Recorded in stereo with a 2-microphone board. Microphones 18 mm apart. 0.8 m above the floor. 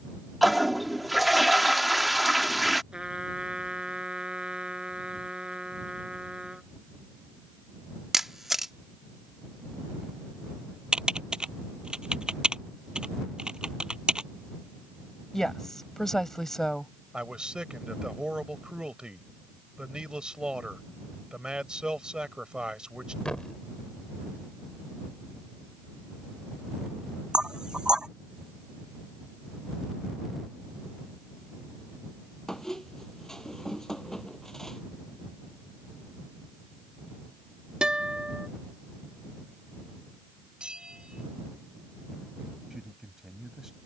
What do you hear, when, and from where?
0.4 s a toilet flushing: centre (ahead or behind)
2.9 s a trumpet: 70° right (ahead or behind)
8.1 s a camera shutter: 25° right (ahead or behind)
10.9 s typing on a keyboard: 65° right (ahead or behind)
15.3 s a woman speaking: 30° left (ahead or behind)
17.1 s a man speaking: 70° right (ahead or behind)
23.2 s a thud: 60° left (ahead or behind)
27.3 s knocking: 70° right (ahead or behind)
32.5 s a squeak: 35° left (ahead or behind)
37.8 s a guitar: 65° right (ahead or behind)
40.6 s a bell: 65° right (ahead or behind)
42.7 s a man speaking: 25° right (ahead or behind)